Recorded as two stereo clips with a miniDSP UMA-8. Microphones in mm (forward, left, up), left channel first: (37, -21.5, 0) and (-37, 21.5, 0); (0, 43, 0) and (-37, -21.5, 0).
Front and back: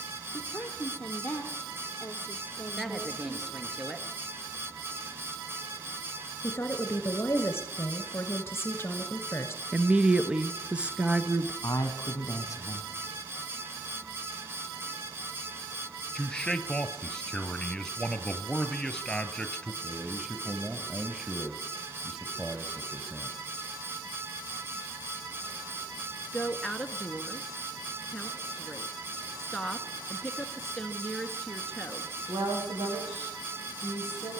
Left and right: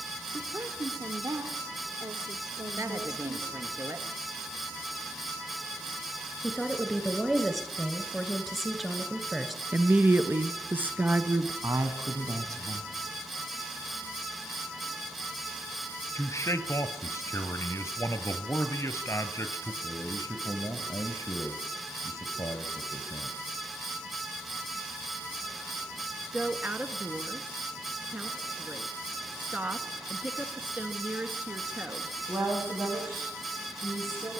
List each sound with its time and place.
0.3 s a woman speaking: 95° right, 3 m
2.8 s a woman speaking: 125° right, 1.9 m
6.4 s a woman speaking: 30° right, 1.5 m
9.7 s a woman speaking: 150° right, 1.2 m
11.6 s a man speaking: 80° right, 3.5 m
16.1 s a man speaking: 50° left, 1.5 m
19.8 s a man speaking: 75° left, 2 m
26.3 s a woman speaking: 110° right, 1.1 m
32.3 s a woman speaking: straight behind, 8.5 m